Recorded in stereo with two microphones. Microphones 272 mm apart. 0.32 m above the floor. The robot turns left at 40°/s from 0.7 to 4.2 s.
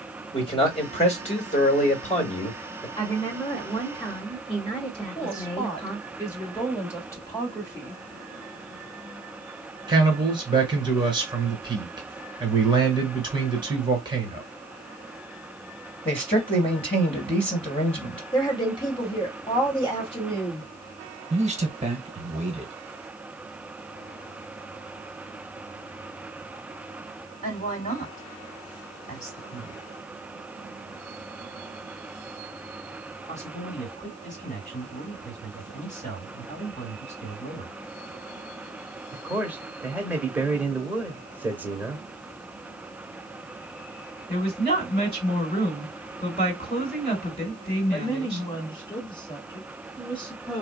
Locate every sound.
0.3 s a man speaking: 20° left (ahead or behind), 1.4 m
3.0 s a woman speaking: 15° left (ahead or behind), 1.4 m; by 6.0 s 20° left (ahead or behind), 1.4 m
5.0 s a woman speaking: 10° left (ahead or behind), 1.8 m
9.9 s a man speaking: 15° right (ahead or behind), 1.5 m
16.1 s a man speaking: 30° left (ahead or behind), 1.7 m
18.3 s a woman speaking: 20° left (ahead or behind), 1.8 m
21.3 s a man speaking: 25° right (ahead or behind), 1.2 m
27.4 s a woman speaking: 35° left (ahead or behind), 1.7 m
33.3 s a man speaking: 25° left (ahead or behind), 2.5 m
39.1 s a man speaking: 5° right (ahead or behind), 0.9 m
44.3 s a woman speaking: 35° left (ahead or behind), 1.7 m
47.9 s a woman speaking: 15° left (ahead or behind), 1.3 m